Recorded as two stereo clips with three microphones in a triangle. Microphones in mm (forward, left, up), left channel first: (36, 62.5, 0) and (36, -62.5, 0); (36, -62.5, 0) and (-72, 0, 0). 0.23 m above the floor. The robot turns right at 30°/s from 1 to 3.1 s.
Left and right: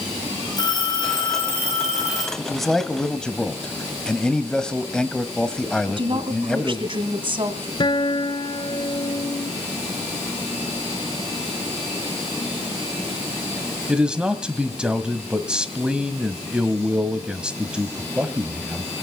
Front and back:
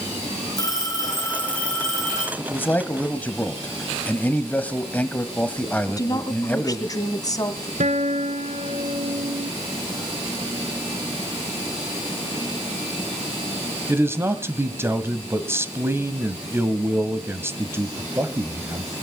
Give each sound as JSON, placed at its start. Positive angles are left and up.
{"t": 0.6, "sound": "a phone ringing", "azimuth_deg": 30, "distance_m": 8.5}
{"t": 2.4, "sound": "a man speaking", "azimuth_deg": 0, "distance_m": 1.3}
{"t": 5.9, "sound": "a woman speaking", "azimuth_deg": -75, "distance_m": 2.0}
{"t": 7.8, "sound": "a guitar", "azimuth_deg": 135, "distance_m": 0.8}
{"t": 13.9, "sound": "a man speaking", "azimuth_deg": -165, "distance_m": 1.5}